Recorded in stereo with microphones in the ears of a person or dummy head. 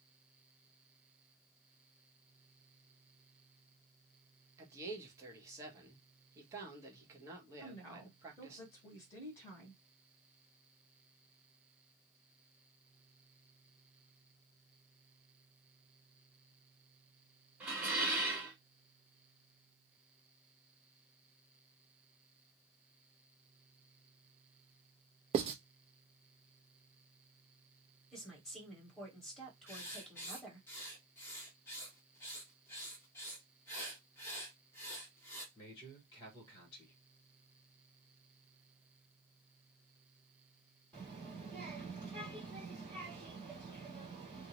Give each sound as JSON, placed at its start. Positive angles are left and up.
{"t": 4.6, "sound": "a man speaking", "side_deg": -20, "distance_m": 1.1}
{"t": 7.6, "sound": "a woman speaking", "side_deg": 15, "distance_m": 1.6}
{"t": 17.6, "sound": "dishes clattering", "side_deg": -10, "distance_m": 0.6}
{"t": 25.3, "sound": "writing", "side_deg": -35, "distance_m": 0.5}
{"t": 28.1, "sound": "a woman speaking", "side_deg": 0, "distance_m": 1.6}
{"t": 29.7, "sound": "writing", "side_deg": 10, "distance_m": 1.2}
{"t": 35.5, "sound": "a man speaking", "side_deg": 25, "distance_m": 1.4}
{"t": 40.9, "sound": "a child speaking", "side_deg": 5, "distance_m": 1.4}